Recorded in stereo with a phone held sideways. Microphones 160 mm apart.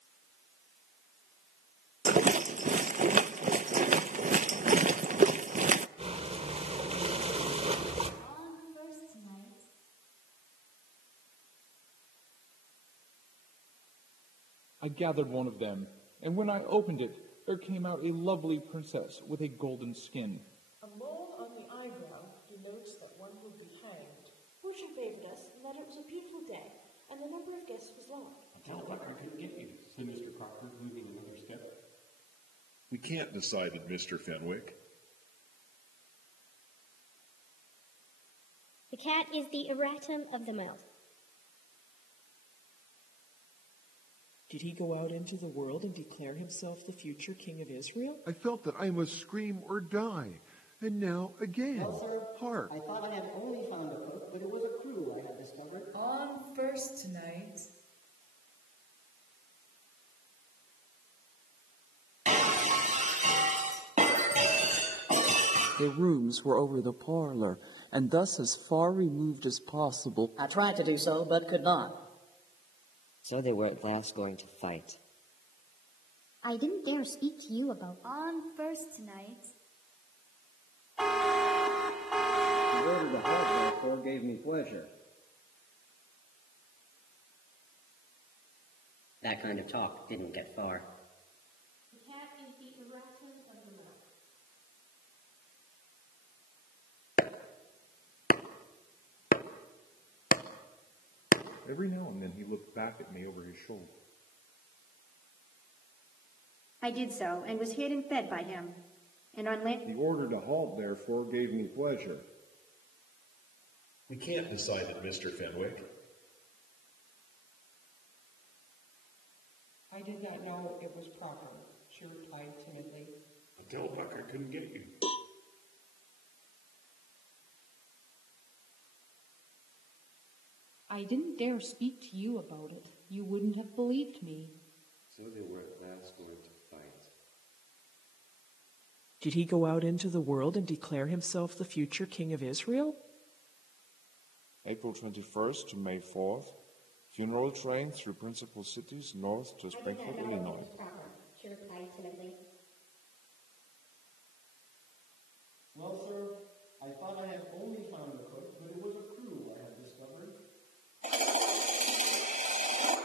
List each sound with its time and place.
2.0 s a rattle: 50° right (ahead or behind), 0.5 m
6.0 s breathing: 40° right (ahead or behind), 2.5 m
8.2 s a woman speaking: 35° left (ahead or behind), 9.5 m
14.8 s a man speaking: 40° right (ahead or behind), 0.8 m
20.8 s a woman speaking: 30° left (ahead or behind), 6.5 m
24.6 s a woman speaking: 40° right (ahead or behind), 4 m
28.5 s a man speaking: 45° left (ahead or behind), 8.5 m
32.9 s a man speaking: 70° right (ahead or behind), 1.5 m
38.9 s a woman speaking: 45° left (ahead or behind), 1.2 m
44.5 s a woman speaking: 50° left (ahead or behind), 1.7 m
48.3 s a man speaking: 10° right (ahead or behind), 0.6 m
51.7 s a man speaking: 50° left (ahead or behind), 10 m
55.9 s a woman speaking: 75° right (ahead or behind), 5 m
62.2 s breaking glass: 50° right (ahead or behind), 5.5 m
65.8 s a woman speaking: 25° right (ahead or behind), 0.6 m
70.4 s a man speaking: 25° right (ahead or behind), 1.7 m
73.2 s a man speaking: 45° left (ahead or behind), 0.7 m
76.4 s a woman speaking: 25° left (ahead or behind), 1.8 m
78.0 s a woman speaking: 10° right (ahead or behind), 3 m
81.0 s a buzzer: 5° right (ahead or behind), 3.5 m
82.7 s a man speaking: 75° left (ahead or behind), 1.6 m
89.2 s a man speaking: 70° left (ahead or behind), 2.5 m
91.9 s a woman speaking: 35° right (ahead or behind), 9 m
97.2 s chopping: 60° left (ahead or behind), 1.0 m
101.7 s a man speaking: 70° left (ahead or behind), 1.5 m
106.8 s a woman speaking: 5° left (ahead or behind), 3.5 m
109.9 s a man speaking: 70° right (ahead or behind), 1.5 m
114.1 s a man speaking: 60° left (ahead or behind), 5 m
119.9 s a woman speaking: 45° left (ahead or behind), 8 m
123.6 s a man speaking: 70° right (ahead or behind), 4 m
125.0 s a cowbell: 35° left (ahead or behind), 0.9 m
130.9 s a woman speaking: 40° right (ahead or behind), 2.0 m
135.1 s a man speaking: 65° right (ahead or behind), 3.5 m
139.2 s a woman speaking: 5° left (ahead or behind), 0.6 m
144.7 s a man speaking: 40° right (ahead or behind), 0.9 m
149.7 s a woman speaking: 45° left (ahead or behind), 5.5 m
155.8 s a man speaking: 50° right (ahead or behind), 9 m
161.0 s hammering: 50° right (ahead or behind), 3.5 m